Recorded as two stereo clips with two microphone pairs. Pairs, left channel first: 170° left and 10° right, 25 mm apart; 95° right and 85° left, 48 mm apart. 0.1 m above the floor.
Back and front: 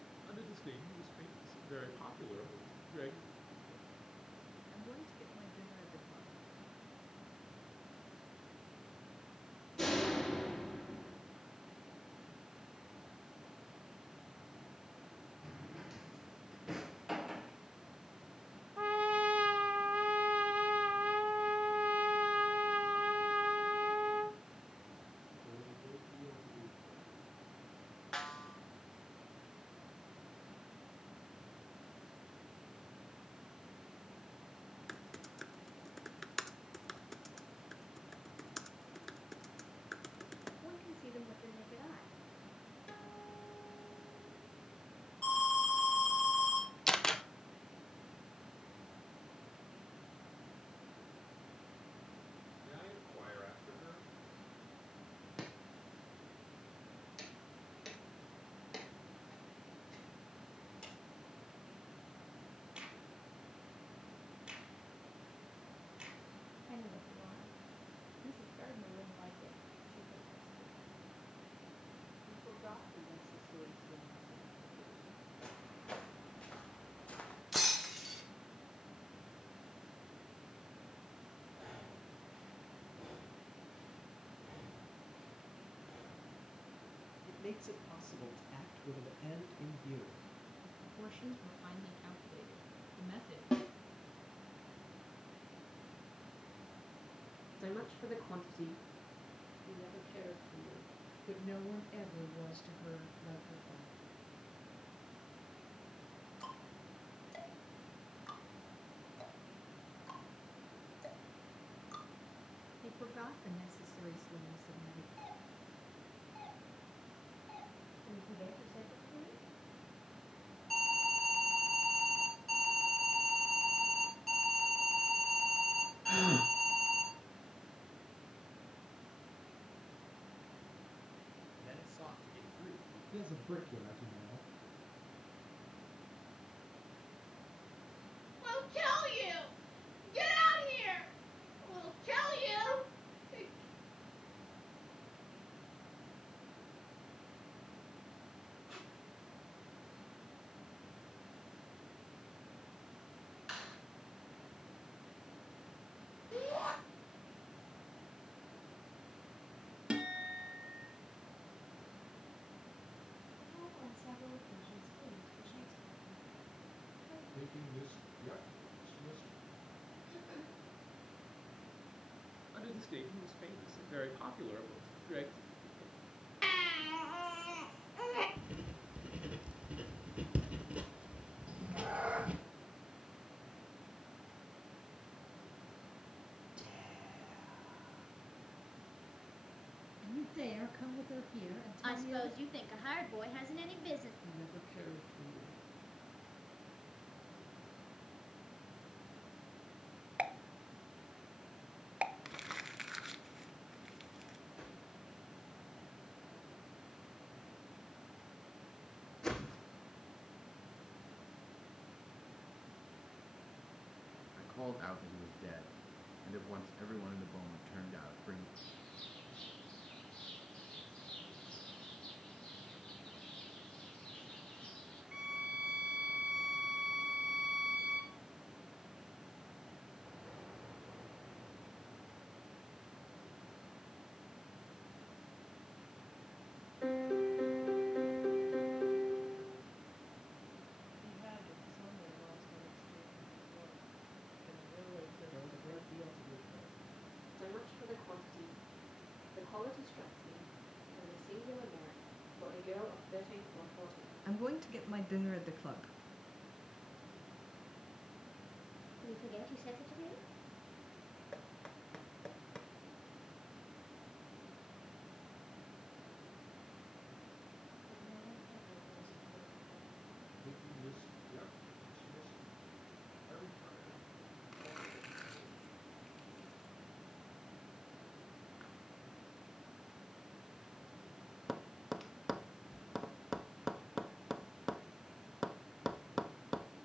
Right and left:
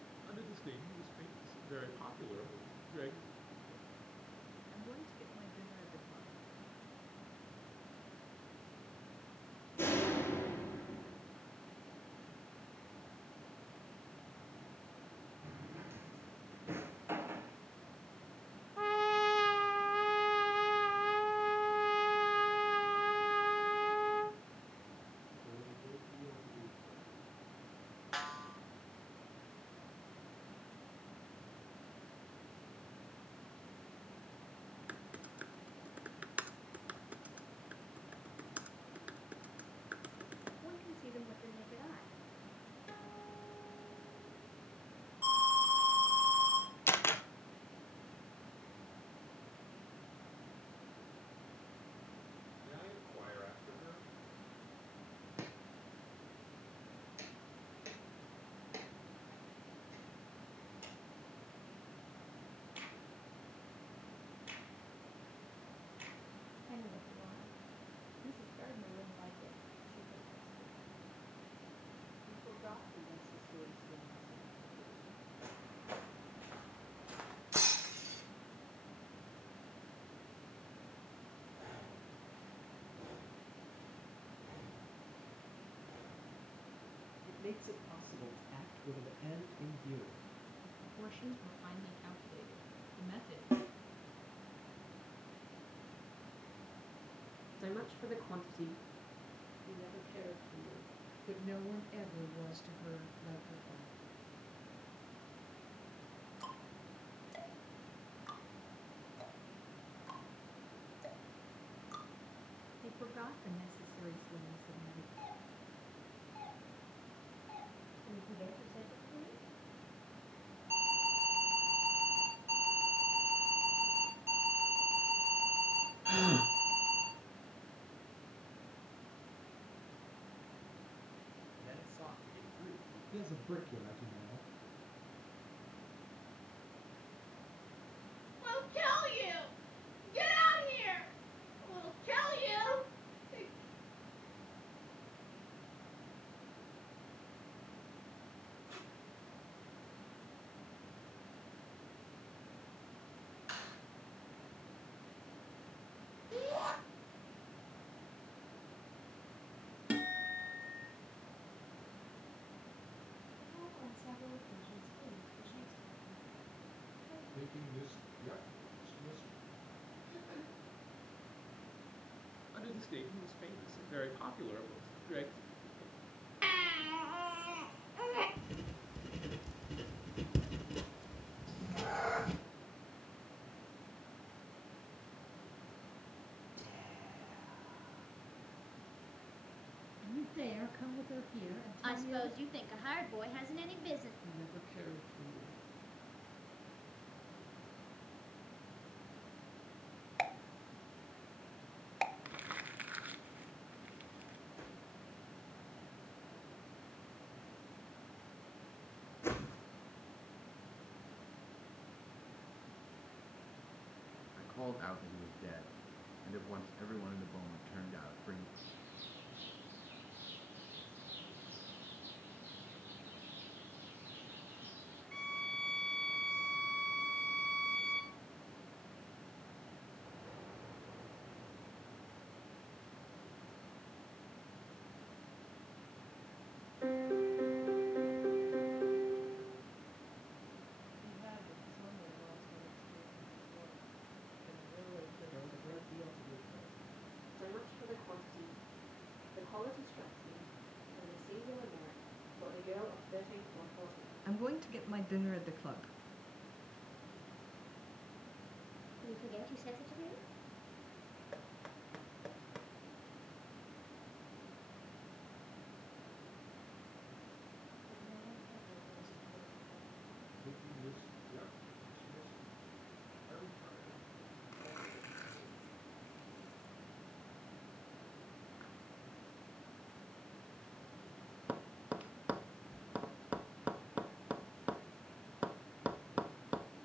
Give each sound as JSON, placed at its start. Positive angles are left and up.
{"t": 0.3, "sound": "a woman speaking", "azimuth_deg": 135, "distance_m": 1.1}
{"t": 4.7, "sound": "a woman speaking", "azimuth_deg": -160, "distance_m": 1.2}
{"t": 9.8, "sound": "a door slam", "azimuth_deg": -125, "distance_m": 2.5}
{"t": 15.4, "sound": "a drawer", "azimuth_deg": 70, "distance_m": 0.6}
{"t": 18.8, "sound": "a trumpet", "azimuth_deg": -5, "distance_m": 1.2}
{"t": 25.3, "sound": "a man speaking", "azimuth_deg": 35, "distance_m": 2.5}
{"t": 28.1, "sound": "a snare drum", "azimuth_deg": 175, "distance_m": 1.0}
{"t": 34.9, "sound": "typing on a keyboard", "azimuth_deg": 105, "distance_m": 0.6}
{"t": 40.6, "sound": "a woman speaking", "azimuth_deg": -165, "distance_m": 1.9}
{"t": 42.9, "sound": "a guitar", "azimuth_deg": -155, "distance_m": 1.6}
{"t": 45.2, "sound": "an alarm", "azimuth_deg": 130, "distance_m": 3.5}
{"t": 46.9, "sound": "a camera shutter", "azimuth_deg": -120, "distance_m": 0.7}
{"t": 52.6, "sound": "a man speaking", "azimuth_deg": 85, "distance_m": 6.5}
{"t": 55.4, "sound": "chopping", "azimuth_deg": 90, "distance_m": 3.0}
{"t": 60.8, "sound": "a clap", "azimuth_deg": 120, "distance_m": 5.0}
{"t": 62.8, "sound": "a crack", "azimuth_deg": 45, "distance_m": 3.0}
{"t": 66.6, "sound": "a woman speaking", "azimuth_deg": 70, "distance_m": 5.5}
{"t": 72.3, "sound": "a woman speaking", "azimuth_deg": 90, "distance_m": 6.5}
{"t": 75.4, "sound": "footsteps", "azimuth_deg": 115, "distance_m": 4.0}
{"t": 77.5, "sound": "breaking glass", "azimuth_deg": 80, "distance_m": 1.9}
{"t": 81.6, "sound": "breathing", "azimuth_deg": 90, "distance_m": 7.0}
{"t": 87.3, "sound": "a man speaking", "azimuth_deg": 125, "distance_m": 3.0}
{"t": 90.6, "sound": "a woman speaking", "azimuth_deg": 45, "distance_m": 1.7}
{"t": 93.5, "sound": "a snare drum", "azimuth_deg": 110, "distance_m": 0.9}
{"t": 97.6, "sound": "a woman speaking", "azimuth_deg": 180, "distance_m": 1.4}
{"t": 99.7, "sound": "a woman speaking", "azimuth_deg": 130, "distance_m": 3.0}
{"t": 101.3, "sound": "a woman speaking", "azimuth_deg": 165, "distance_m": 2.5}
{"t": 106.4, "sound": "ticking", "azimuth_deg": 175, "distance_m": 2.0}
{"t": 112.8, "sound": "a woman speaking", "azimuth_deg": 90, "distance_m": 1.4}
{"t": 115.2, "sound": "a doorbell", "azimuth_deg": -135, "distance_m": 2.5}
{"t": 118.0, "sound": "a woman speaking", "azimuth_deg": -165, "distance_m": 3.5}
{"t": 120.7, "sound": "an alarm", "azimuth_deg": 95, "distance_m": 2.0}
{"t": 126.0, "sound": "a gasp", "azimuth_deg": 175, "distance_m": 2.0}
{"t": 131.6, "sound": "a man speaking", "azimuth_deg": 85, "distance_m": 2.0}
{"t": 133.1, "sound": "a man speaking", "azimuth_deg": 20, "distance_m": 2.5}
{"t": 138.4, "sound": "a shout", "azimuth_deg": -135, "distance_m": 1.5}
{"t": 142.6, "sound": "a flute", "azimuth_deg": -135, "distance_m": 1.0}
{"t": 148.7, "sound": "tape being pulled", "azimuth_deg": 85, "distance_m": 6.5}
{"t": 153.5, "sound": "a clap", "azimuth_deg": 90, "distance_m": 7.5}
{"t": 156.3, "sound": "a shout", "azimuth_deg": 170, "distance_m": 4.0}
{"t": 159.9, "sound": "a guitar", "azimuth_deg": 35, "distance_m": 2.0}
{"t": 163.4, "sound": "a woman speaking", "azimuth_deg": -155, "distance_m": 3.5}
{"t": 167.3, "sound": "a man speaking", "azimuth_deg": 160, "distance_m": 4.0}
{"t": 170.0, "sound": "throat clearing", "azimuth_deg": 45, "distance_m": 5.5}
{"t": 172.5, "sound": "a woman speaking", "azimuth_deg": -45, "distance_m": 1.3}
{"t": 176.4, "sound": "a baby crying", "azimuth_deg": 130, "distance_m": 1.4}
{"t": 178.4, "sound": "writing", "azimuth_deg": 5, "distance_m": 1.6}
{"t": 181.5, "sound": "a cat meowing", "azimuth_deg": -10, "distance_m": 0.8}
{"t": 186.6, "sound": "whispering", "azimuth_deg": 40, "distance_m": 5.5}
{"t": 190.0, "sound": "a man speaking", "azimuth_deg": 40, "distance_m": 2.0}
{"t": 191.8, "sound": "a woman speaking", "azimuth_deg": 155, "distance_m": 1.1}
{"t": 194.2, "sound": "a woman speaking", "azimuth_deg": 175, "distance_m": 1.5}
{"t": 200.2, "sound": "a pop", "azimuth_deg": -15, "distance_m": 0.6}
{"t": 202.2, "sound": "crumpling", "azimuth_deg": 75, "distance_m": 0.7}
{"t": 204.6, "sound": "a whoosh", "azimuth_deg": 55, "distance_m": 5.0}
{"t": 209.2, "sound": "a whoosh", "azimuth_deg": -125, "distance_m": 2.0}
{"t": 214.4, "sound": "a man speaking", "azimuth_deg": -115, "distance_m": 1.4}
{"t": 218.6, "sound": "a bird", "azimuth_deg": 125, "distance_m": 3.0}
{"t": 225.1, "sound": "a violin", "azimuth_deg": -30, "distance_m": 1.9}
{"t": 230.0, "sound": "an explosion", "azimuth_deg": 45, "distance_m": 4.0}
{"t": 236.8, "sound": "a piano", "azimuth_deg": 70, "distance_m": 0.5}
{"t": 241.0, "sound": "a woman speaking", "azimuth_deg": 80, "distance_m": 2.5}
{"t": 245.2, "sound": "a man speaking", "azimuth_deg": -155, "distance_m": 1.6}
{"t": 247.4, "sound": "a woman speaking", "azimuth_deg": 105, "distance_m": 5.5}
{"t": 254.2, "sound": "a woman speaking", "azimuth_deg": 50, "distance_m": 1.1}
{"t": 259.0, "sound": "a woman speaking", "azimuth_deg": 180, "distance_m": 2.5}
{"t": 261.3, "sound": "knocking", "azimuth_deg": 170, "distance_m": 1.1}
{"t": 267.9, "sound": "a woman speaking", "azimuth_deg": 160, "distance_m": 5.0}
{"t": 270.4, "sound": "a man speaking", "azimuth_deg": 135, "distance_m": 4.0}
{"t": 274.5, "sound": "crumpling", "azimuth_deg": -105, "distance_m": 2.5}
{"t": 281.5, "sound": "tapping", "azimuth_deg": 95, "distance_m": 0.7}